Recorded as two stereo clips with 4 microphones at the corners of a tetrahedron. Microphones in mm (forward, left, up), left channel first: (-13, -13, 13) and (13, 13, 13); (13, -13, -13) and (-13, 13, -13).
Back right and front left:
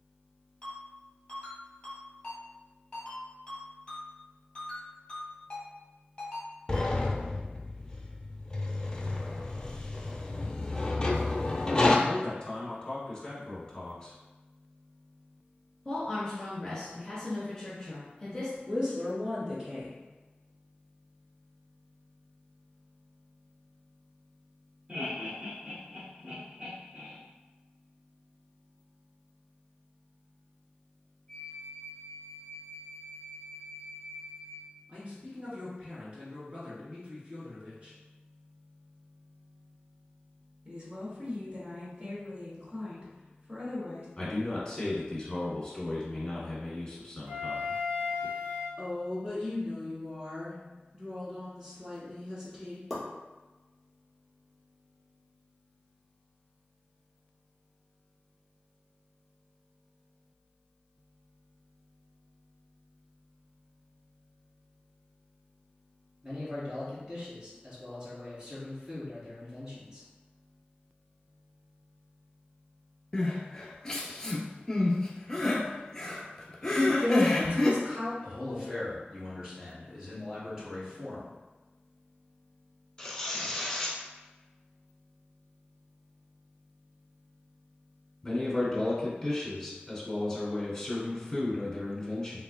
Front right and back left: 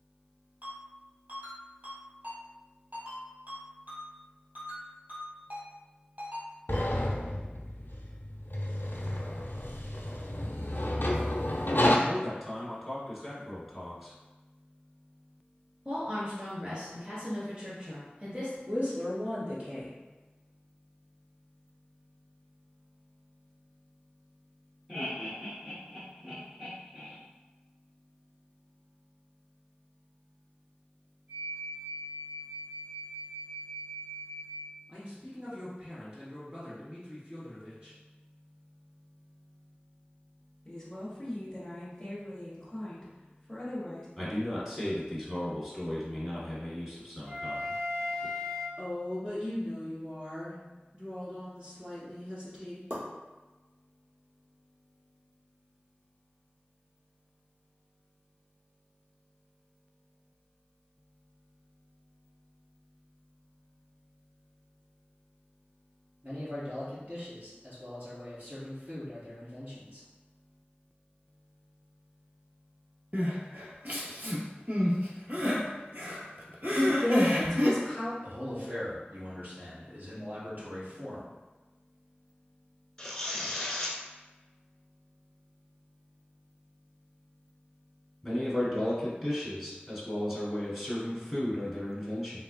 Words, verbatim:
That time I talked as that girl talks. Paul Armstrong rests on Casanova Churchyard, and this Whistler won the K. I am speaking of your parent and your brother, Dmitri Fyodorovich. It is well for you that I am favourably inclined, for otherwise... I do not say that these horrible stories may not have a use of some kind. Oh, but you know you are, drawled on the slightly hesitating... Many of our delicate dishes, as well as our way of serving food, are their inventions. The whole affair, you understand, is in laboratory form. Many of our delicate dishes, as well as our way of serving food, are their inventions.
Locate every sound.
0.6 s a ringtone: 160° left, 1.6 m
6.7 s a sliding door: 65° right, 0.5 m
12.1 s a man speaking: 150° right, 1.4 m
15.8 s a woman speaking: 170° left, 1.3 m
18.7 s a woman speaking: 115° left, 1.8 m
24.9 s laughter: 75° left, 1.3 m
31.3 s a flute: 155° left, 1.9 m
34.9 s a man speaking: 85° left, 1.8 m
40.6 s a woman speaking: 45° left, 1.5 m
44.2 s a man speaking: 165° right, 1.4 m
47.3 s a flute: 35° left, 1.0 m
48.8 s a woman speaking: 110° left, 1.6 m
52.9 s a pop: 135° left, 1.5 m
66.2 s a man speaking: 110° left, 2.0 m
73.1 s crying: 155° left, 0.7 m
76.7 s a woman speaking: 45° left, 1.5 m
78.2 s a man speaking: 120° left, 2.0 m
83.0 s tearing paper: 90° right, 0.8 m
88.2 s a man speaking: 160° right, 1.2 m